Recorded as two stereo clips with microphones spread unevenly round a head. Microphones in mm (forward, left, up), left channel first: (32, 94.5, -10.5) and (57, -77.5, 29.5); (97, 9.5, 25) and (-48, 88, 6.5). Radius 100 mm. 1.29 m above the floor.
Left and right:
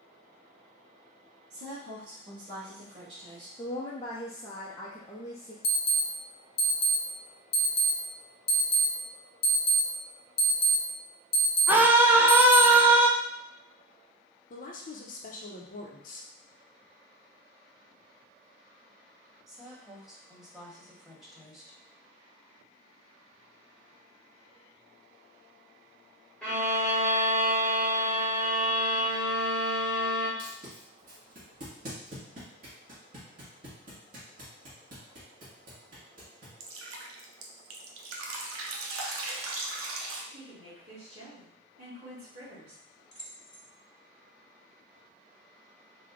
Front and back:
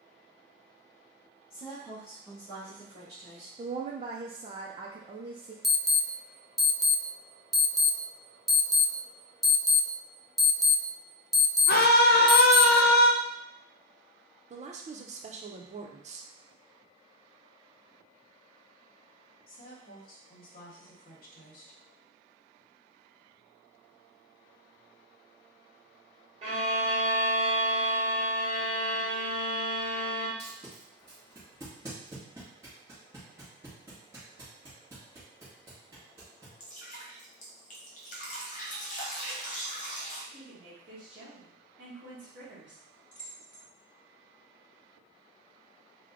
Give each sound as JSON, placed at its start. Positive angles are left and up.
{"t": 1.5, "sound": "a woman speaking", "azimuth_deg": -85, "distance_m": 0.8}
{"t": 3.6, "sound": "a woman speaking", "azimuth_deg": 140, "distance_m": 0.5}
{"t": 5.6, "sound": "an alarm", "azimuth_deg": 70, "distance_m": 0.7}
{"t": 11.7, "sound": "a scream", "azimuth_deg": -5, "distance_m": 0.8}
{"t": 14.5, "sound": "a woman speaking", "azimuth_deg": 120, "distance_m": 0.7}
{"t": 19.5, "sound": "a woman speaking", "azimuth_deg": 5, "distance_m": 1.1}
{"t": 26.4, "sound": "a violin", "azimuth_deg": -165, "distance_m": 1.2}
{"t": 30.4, "sound": "tape being pulled", "azimuth_deg": -130, "distance_m": 1.3}
{"t": 36.6, "sound": "dripping", "azimuth_deg": -85, "distance_m": 0.6}
{"t": 40.3, "sound": "a woman speaking", "azimuth_deg": -145, "distance_m": 1.7}
{"t": 43.1, "sound": "keys jangling", "azimuth_deg": 10, "distance_m": 1.3}